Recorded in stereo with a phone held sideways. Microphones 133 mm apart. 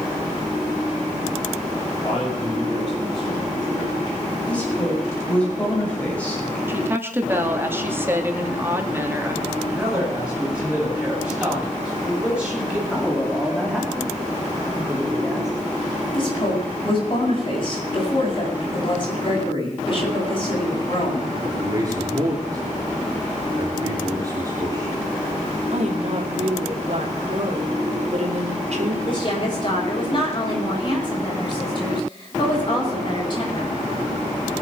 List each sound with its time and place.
2.0 s a man speaking: 35° left (ahead or behind), 7.5 m
4.5 s a woman speaking: 10° left (ahead or behind), 7 m
6.7 s a woman speaking: 15° right (ahead or behind), 2.5 m
9.7 s a man speaking: 5° right (ahead or behind), 8.5 m
12.9 s a man speaking: centre (ahead or behind), 3.5 m
16.1 s a woman speaking: 40° left (ahead or behind), 8 m
21.4 s a man speaking: 25° right (ahead or behind), 4.5 m
25.7 s a woman speaking: 55° right (ahead or behind), 3 m
29.1 s a woman speaking: 35° left (ahead or behind), 7.5 m